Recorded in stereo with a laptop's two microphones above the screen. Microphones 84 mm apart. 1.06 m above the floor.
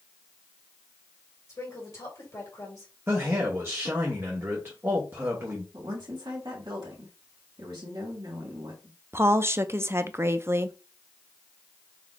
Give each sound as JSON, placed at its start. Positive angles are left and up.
{"t": 1.5, "sound": "a woman speaking", "side_deg": 45, "distance_m": 2.0}
{"t": 3.1, "sound": "a man speaking", "side_deg": -30, "distance_m": 1.0}
{"t": 5.7, "sound": "a woman speaking", "side_deg": -70, "distance_m": 2.0}
{"t": 9.1, "sound": "a woman speaking", "side_deg": -30, "distance_m": 0.6}